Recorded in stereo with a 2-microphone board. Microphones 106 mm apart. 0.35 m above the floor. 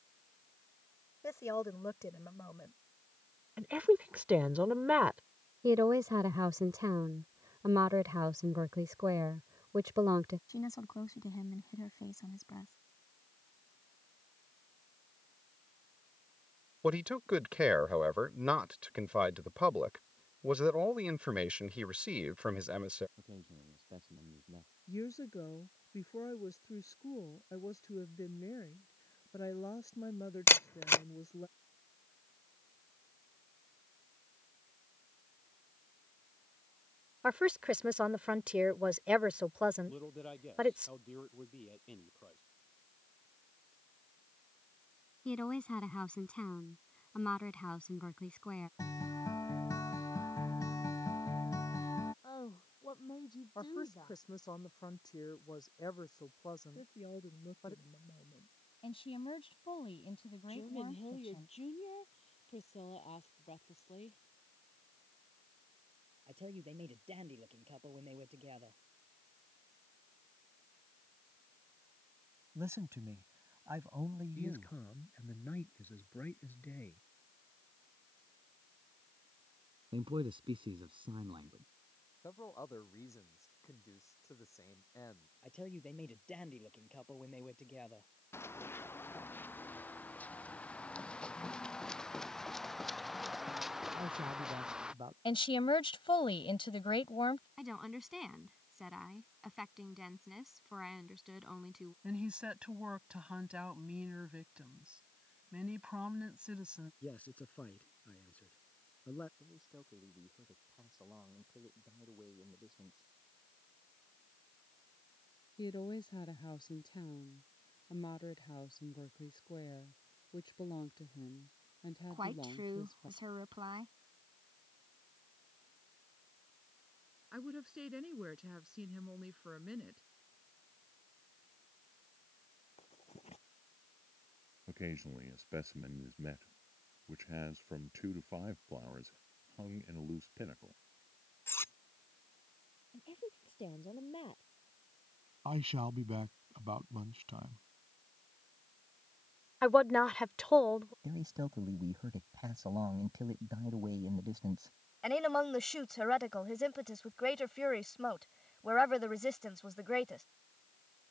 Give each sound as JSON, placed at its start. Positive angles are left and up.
{"t": 1.2, "sound": "a woman speaking", "side_deg": 30}
{"t": 3.6, "sound": "a woman speaking", "side_deg": -15}
{"t": 5.6, "sound": "a woman speaking", "side_deg": -35}
{"t": 10.5, "sound": "a woman speaking", "side_deg": 35}
{"t": 16.8, "sound": "a man speaking", "side_deg": -10}
{"t": 23.2, "sound": "a man speaking", "side_deg": -50}
{"t": 24.9, "sound": "a woman speaking", "side_deg": 30}
{"t": 30.5, "sound": "a camera shutter", "side_deg": 25}
{"t": 37.2, "sound": "a woman speaking", "side_deg": -10}
{"t": 39.9, "sound": "a man speaking", "side_deg": 5}
{"t": 45.2, "sound": "a woman speaking", "side_deg": 10}
{"t": 48.8, "sound": "a guitar", "side_deg": 35}
{"t": 52.2, "sound": "a woman speaking", "side_deg": 40}
{"t": 53.5, "sound": "a woman speaking", "side_deg": 40}
{"t": 56.8, "sound": "a woman speaking", "side_deg": 80}
{"t": 58.8, "sound": "a woman speaking", "side_deg": 65}
{"t": 60.5, "sound": "a woman speaking", "side_deg": 80}
{"t": 66.3, "sound": "a man speaking", "side_deg": -70}
{"t": 72.5, "sound": "a man speaking", "side_deg": -25}
{"t": 74.3, "sound": "a man speaking", "side_deg": 15}
{"t": 79.9, "sound": "a man speaking", "side_deg": -55}
{"t": 82.2, "sound": "a man speaking", "side_deg": 30}
{"t": 85.4, "sound": "a man speaking", "side_deg": 10}
{"t": 88.3, "sound": "running footsteps", "side_deg": 25}
{"t": 93.9, "sound": "a man speaking", "side_deg": -50}
{"t": 95.2, "sound": "a woman speaking", "side_deg": 55}
{"t": 97.6, "sound": "a woman speaking", "side_deg": 0}
{"t": 102.0, "sound": "a woman speaking", "side_deg": -10}
{"t": 107.0, "sound": "a man speaking", "side_deg": 15}
{"t": 109.4, "sound": "a man speaking", "side_deg": -5}
{"t": 115.6, "sound": "a woman speaking", "side_deg": 45}
{"t": 122.1, "sound": "a woman speaking", "side_deg": -50}
{"t": 127.3, "sound": "a woman speaking", "side_deg": -5}
{"t": 132.8, "sound": "writing", "side_deg": 85}
{"t": 134.7, "sound": "a man speaking", "side_deg": -30}
{"t": 141.5, "sound": "cutlery clinking", "side_deg": 25}
{"t": 142.9, "sound": "a woman speaking", "side_deg": 55}
{"t": 145.4, "sound": "a man speaking", "side_deg": -70}
{"t": 149.6, "sound": "a woman speaking", "side_deg": 10}
{"t": 151.0, "sound": "a man speaking", "side_deg": -40}
{"t": 155.0, "sound": "a woman speaking", "side_deg": 5}